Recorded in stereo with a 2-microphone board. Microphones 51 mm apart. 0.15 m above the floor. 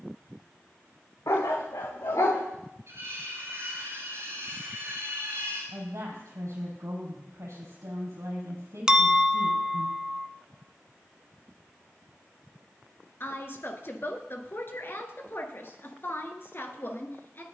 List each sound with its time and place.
1.3 s a dog barking: 85° left, 3.5 m; by 2.4 s 80° left, 4.5 m
2.9 s cutlery clinking: 60° right (ahead or behind), 9.5 m
5.7 s a woman speaking: 75° right (ahead or behind), 4.5 m
8.9 s a clink: 15° right (ahead or behind), 0.6 m
13.2 s a woman speaking: 45° left (ahead or behind), 2.5 m